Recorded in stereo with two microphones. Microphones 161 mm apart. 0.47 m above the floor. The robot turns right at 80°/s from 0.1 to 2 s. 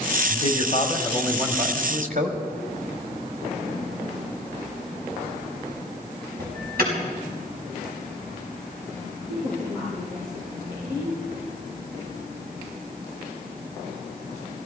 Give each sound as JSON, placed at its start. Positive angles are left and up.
{"t": 0.3, "sound": "a man speaking", "azimuth_deg": 100, "distance_m": 2.0}
{"t": 6.4, "sound": "an alarm", "side_deg": -70, "distance_m": 5.5}
{"t": 9.3, "sound": "a woman speaking", "side_deg": -75, "distance_m": 7.0}